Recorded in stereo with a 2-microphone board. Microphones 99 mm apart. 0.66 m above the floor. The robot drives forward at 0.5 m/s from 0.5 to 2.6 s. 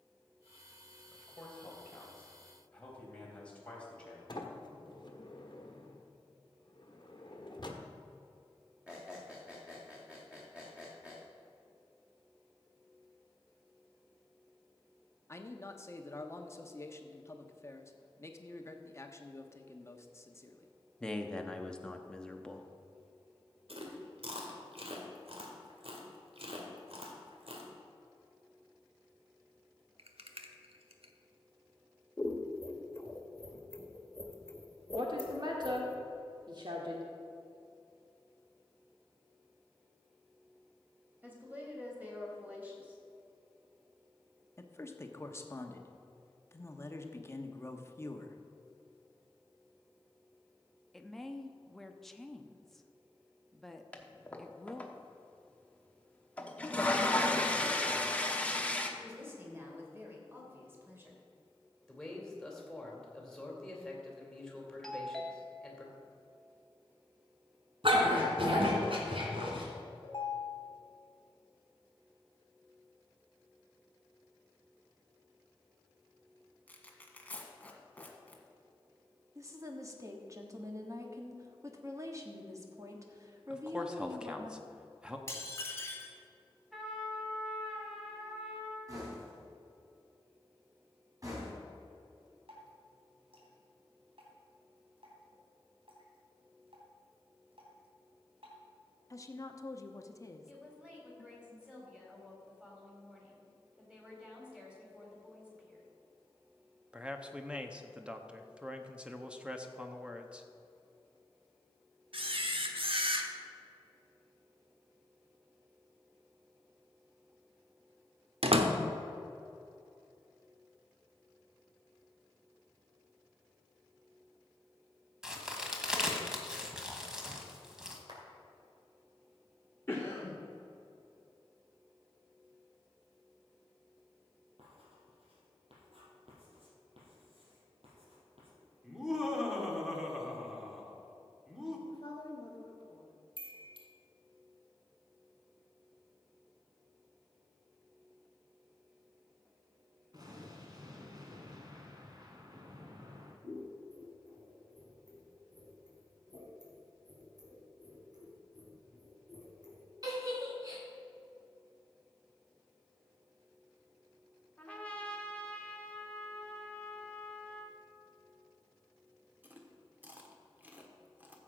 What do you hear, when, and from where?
1.1 s a man speaking: 15° left (ahead or behind), 3 m; by 4.2 s 10° left (ahead or behind), 3.5 m
4.3 s a sliding door: 50° left (ahead or behind), 1.3 m
8.9 s a squeak: 10° right (ahead or behind), 3 m
15.3 s a man speaking: 25° left (ahead or behind), 0.9 m
21.0 s a man speaking: 5° left (ahead or behind), 0.9 m
23.7 s chewing: 75° right (ahead or behind), 1.9 m
30.0 s a rattle: 75° right (ahead or behind), 1.0 m
32.2 s scissors: 25° left (ahead or behind), 1.2 m
34.9 s a woman speaking: 50° right (ahead or behind), 1.2 m
41.2 s a woman speaking: 15° right (ahead or behind), 3 m
44.6 s a man speaking: 25° left (ahead or behind), 1.0 m
50.9 s a woman speaking: centre (ahead or behind), 0.8 m
53.9 s a toilet flushing: 15° left (ahead or behind), 1.1 m
59.0 s a woman speaking: 20° right (ahead or behind), 2.5 m
61.9 s a man speaking: 5° left (ahead or behind), 2.5 m
64.8 s a doorbell: 5° left (ahead or behind), 1.6 m
67.8 s a dog barking: 65° right (ahead or behind), 2.5 m
70.0 s a ringtone: 55° left (ahead or behind), 1.8 m
76.7 s tearing paper: 15° left (ahead or behind), 1.6 m
79.3 s a woman speaking: 35° right (ahead or behind), 1.4 m
83.5 s a man speaking: 10° right (ahead or behind), 0.9 m
85.3 s dishes clattering: 30° left (ahead or behind), 1.9 m
86.7 s a trumpet: centre (ahead or behind), 2 m
88.9 s knocking: 35° right (ahead or behind), 3.5 m
92.5 s dripping: 70° right (ahead or behind), 2.5 m
99.1 s a woman speaking: 30° left (ahead or behind), 0.8 m
100.5 s a woman speaking: 10° right (ahead or behind), 4 m
106.9 s a man speaking: 10° right (ahead or behind), 0.8 m
112.1 s a camera shutter: 65° right (ahead or behind), 1.1 m
118.4 s a door slam: 75° right (ahead or behind), 1.0 m
125.2 s a crack: 5° right (ahead or behind), 1.6 m
128.1 s a clap: 50° right (ahead or behind), 2.5 m
129.9 s a cough: 25° left (ahead or behind), 1.4 m
134.6 s writing: 75° right (ahead or behind), 4 m
138.8 s laughter: 5° right (ahead or behind), 2 m
141.9 s a woman speaking: 40° left (ahead or behind), 1.8 m
143.4 s a chime: 55° right (ahead or behind), 1.3 m
150.1 s an explosion: 40° right (ahead or behind), 1.9 m
153.4 s scissors: 45° right (ahead or behind), 3 m
160.0 s a giggle: 40° right (ahead or behind), 3 m
164.6 s a trumpet: 15° left (ahead or behind), 1.6 m
169.4 s chewing: 20° right (ahead or behind), 1.4 m